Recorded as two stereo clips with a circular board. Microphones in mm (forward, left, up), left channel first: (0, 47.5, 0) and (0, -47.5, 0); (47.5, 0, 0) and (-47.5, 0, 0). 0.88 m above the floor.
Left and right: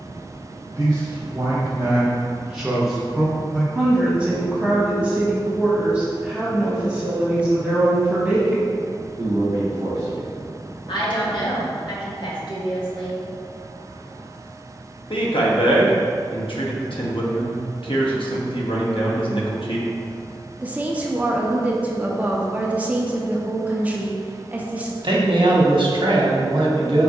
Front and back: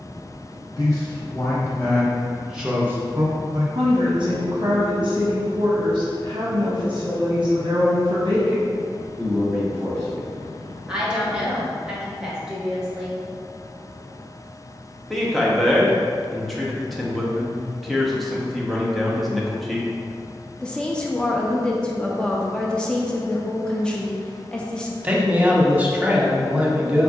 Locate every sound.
0.7 s a man speaking: 30° right, 1.1 m; by 3.6 s 170° left, 1.0 m
3.8 s a woman speaking: 175° right, 0.8 m
9.2 s a man speaking: 120° right, 0.9 m
10.9 s a woman speaking: 100° left, 1.2 m
15.1 s a man speaking: 90° left, 0.8 m
20.6 s a woman speaking: 60° right, 0.5 m
25.0 s a man speaking: 105° right, 0.8 m